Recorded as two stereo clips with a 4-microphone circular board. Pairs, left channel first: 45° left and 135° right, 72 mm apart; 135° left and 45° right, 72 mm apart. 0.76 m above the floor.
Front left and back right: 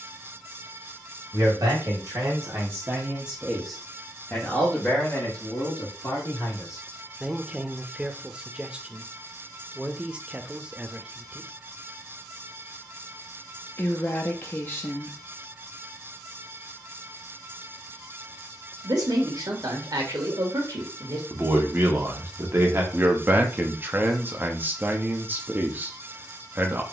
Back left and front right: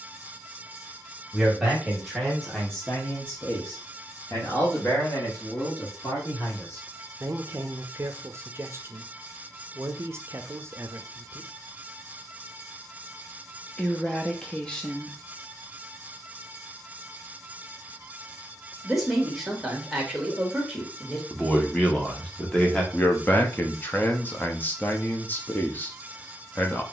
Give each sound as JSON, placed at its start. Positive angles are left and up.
{"t": 1.3, "sound": "a man speaking", "azimuth_deg": -125, "distance_m": 1.7}
{"t": 7.2, "sound": "a man speaking", "azimuth_deg": -70, "distance_m": 0.5}
{"t": 13.8, "sound": "a woman speaking", "azimuth_deg": 70, "distance_m": 0.5}
{"t": 18.8, "sound": "a man speaking", "azimuth_deg": -135, "distance_m": 1.1}
{"t": 21.3, "sound": "a man speaking", "azimuth_deg": -160, "distance_m": 1.1}
{"t": 22.9, "sound": "a man speaking", "azimuth_deg": 180, "distance_m": 0.7}